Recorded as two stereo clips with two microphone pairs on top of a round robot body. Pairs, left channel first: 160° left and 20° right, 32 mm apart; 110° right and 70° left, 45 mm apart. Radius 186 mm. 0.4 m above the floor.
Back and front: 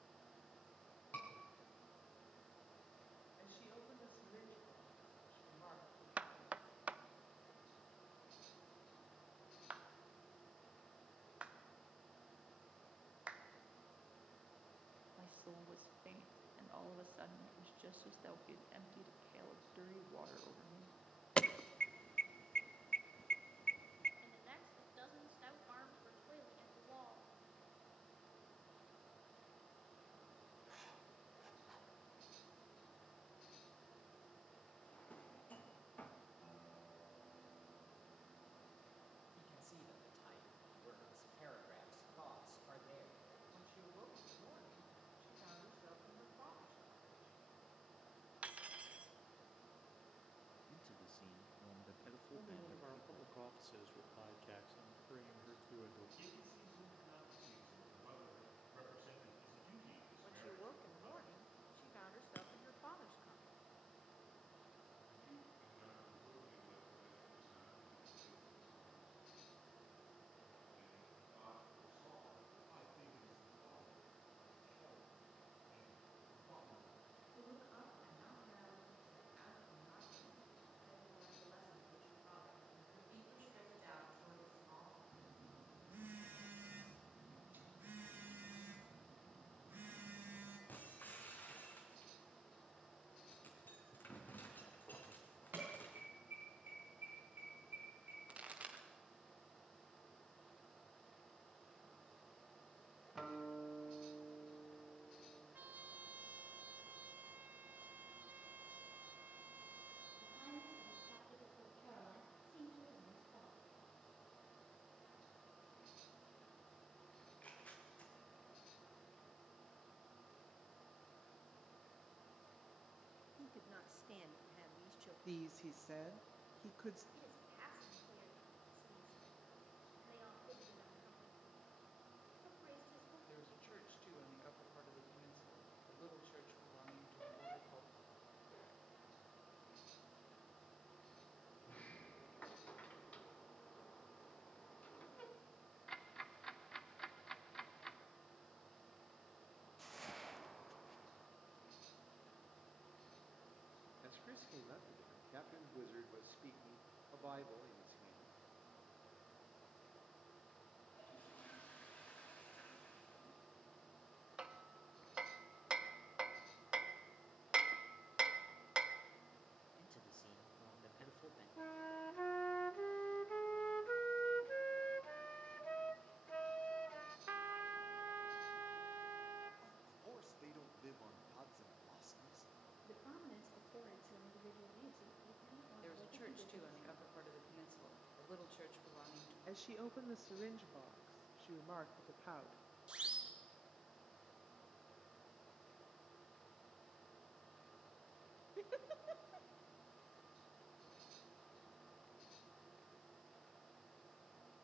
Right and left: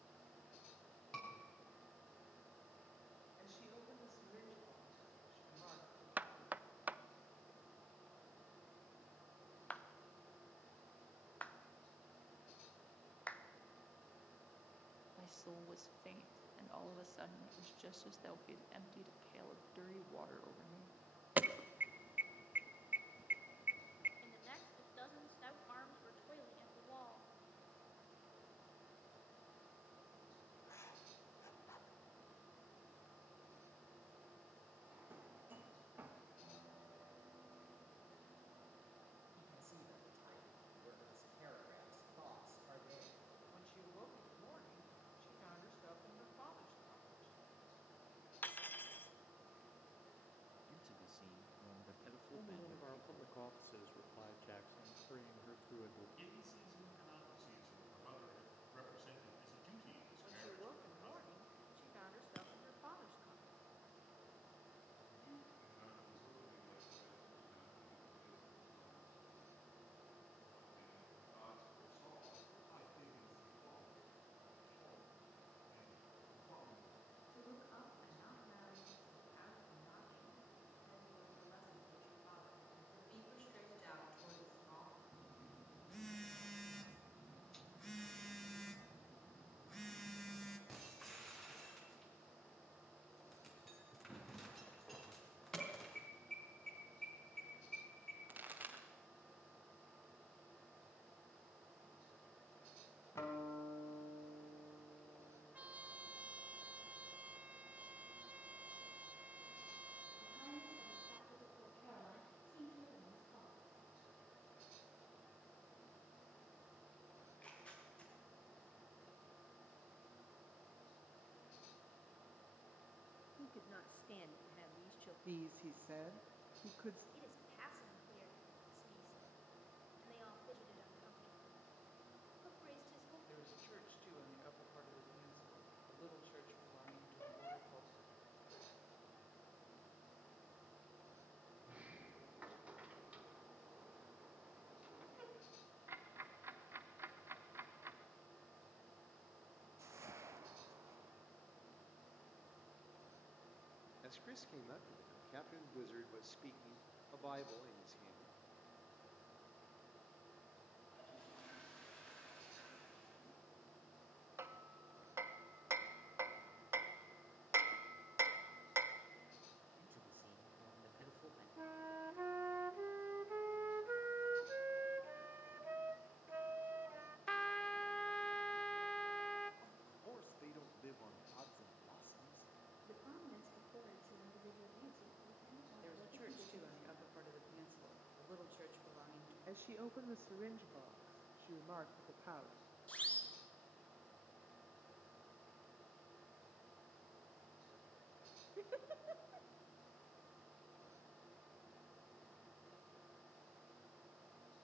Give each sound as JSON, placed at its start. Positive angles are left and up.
{"t": 1.1, "sound": "a scream", "azimuth_deg": -175, "distance_m": 5.5}
{"t": 3.4, "sound": "a woman speaking", "azimuth_deg": 165, "distance_m": 5.0}
{"t": 6.2, "sound": "knocking", "azimuth_deg": 20, "distance_m": 0.8}
{"t": 9.7, "sound": "a clap", "azimuth_deg": -65, "distance_m": 1.6}
{"t": 15.2, "sound": "a woman speaking", "azimuth_deg": -15, "distance_m": 1.5}
{"t": 21.4, "sound": "an alarm", "azimuth_deg": 120, "distance_m": 0.8}
{"t": 24.2, "sound": "a woman speaking", "azimuth_deg": -65, "distance_m": 2.0}
{"t": 30.6, "sound": "writing", "azimuth_deg": -105, "distance_m": 1.4}
{"t": 34.8, "sound": "a drawer", "azimuth_deg": 120, "distance_m": 1.9}
{"t": 36.4, "sound": "a piano", "azimuth_deg": 70, "distance_m": 4.0}
{"t": 39.4, "sound": "a man speaking", "azimuth_deg": 80, "distance_m": 4.0}
{"t": 43.5, "sound": "a woman speaking", "azimuth_deg": -45, "distance_m": 3.5}
{"t": 48.4, "sound": "cutlery clinking", "azimuth_deg": -65, "distance_m": 1.0}
{"t": 50.7, "sound": "a man speaking", "azimuth_deg": 150, "distance_m": 0.9}
{"t": 52.3, "sound": "a man speaking", "azimuth_deg": -115, "distance_m": 1.5}
{"t": 56.2, "sound": "a man speaking", "azimuth_deg": -30, "distance_m": 6.0}
{"t": 60.2, "sound": "a woman speaking", "azimuth_deg": 135, "distance_m": 2.5}
{"t": 62.4, "sound": "breaking glass", "azimuth_deg": 175, "distance_m": 0.7}
{"t": 65.1, "sound": "a man speaking", "azimuth_deg": -110, "distance_m": 5.5}
{"t": 71.1, "sound": "a man speaking", "azimuth_deg": -80, "distance_m": 7.0}
{"t": 72.7, "sound": "a man speaking", "azimuth_deg": -110, "distance_m": 6.0}
{"t": 77.3, "sound": "a woman speaking", "azimuth_deg": -115, "distance_m": 7.0}
{"t": 82.9, "sound": "a woman speaking", "azimuth_deg": -45, "distance_m": 8.5}
{"t": 85.1, "sound": "a phone buzzing", "azimuth_deg": -25, "distance_m": 1.9}
{"t": 90.7, "sound": "breaking glass", "azimuth_deg": 165, "distance_m": 3.5}
{"t": 95.5, "sound": "an alarm", "azimuth_deg": -35, "distance_m": 4.5}
{"t": 98.3, "sound": "a pop", "azimuth_deg": 25, "distance_m": 2.5}
{"t": 103.2, "sound": "a guitar", "azimuth_deg": -105, "distance_m": 2.5}
{"t": 105.5, "sound": "a trumpet", "azimuth_deg": 10, "distance_m": 0.6}
{"t": 110.2, "sound": "a woman speaking", "azimuth_deg": -145, "distance_m": 10.0}
{"t": 117.2, "sound": "tearing paper", "azimuth_deg": -165, "distance_m": 3.5}
{"t": 123.4, "sound": "a woman speaking", "azimuth_deg": -90, "distance_m": 1.2}
{"t": 125.2, "sound": "a woman speaking", "azimuth_deg": 80, "distance_m": 1.1}
{"t": 127.1, "sound": "a woman speaking", "azimuth_deg": -15, "distance_m": 3.5}
{"t": 133.3, "sound": "a woman speaking", "azimuth_deg": -160, "distance_m": 2.5}
{"t": 136.9, "sound": "a squeak", "azimuth_deg": -140, "distance_m": 0.7}
{"t": 141.6, "sound": "a sliding door", "azimuth_deg": 130, "distance_m": 2.0}
{"t": 145.9, "sound": "ticking", "azimuth_deg": 95, "distance_m": 1.3}
{"t": 149.8, "sound": "a whoosh", "azimuth_deg": 80, "distance_m": 0.5}
{"t": 154.0, "sound": "a man speaking", "azimuth_deg": -30, "distance_m": 1.8}
{"t": 160.9, "sound": "a toilet flushing", "azimuth_deg": -175, "distance_m": 5.0}
{"t": 164.4, "sound": "hammering", "azimuth_deg": 45, "distance_m": 1.0}
{"t": 169.8, "sound": "a man speaking", "azimuth_deg": 115, "distance_m": 1.8}
{"t": 171.6, "sound": "a flute", "azimuth_deg": 115, "distance_m": 0.7}
{"t": 177.3, "sound": "a trumpet", "azimuth_deg": -35, "distance_m": 0.6}
{"t": 179.6, "sound": "a man speaking", "azimuth_deg": -110, "distance_m": 1.8}
{"t": 182.8, "sound": "a woman speaking", "azimuth_deg": 100, "distance_m": 2.0}
{"t": 185.8, "sound": "a woman speaking", "azimuth_deg": 120, "distance_m": 2.5}
{"t": 189.5, "sound": "a woman speaking", "azimuth_deg": 70, "distance_m": 0.9}
{"t": 192.9, "sound": "a siren", "azimuth_deg": -70, "distance_m": 2.0}
{"t": 198.6, "sound": "a giggle", "azimuth_deg": 85, "distance_m": 1.0}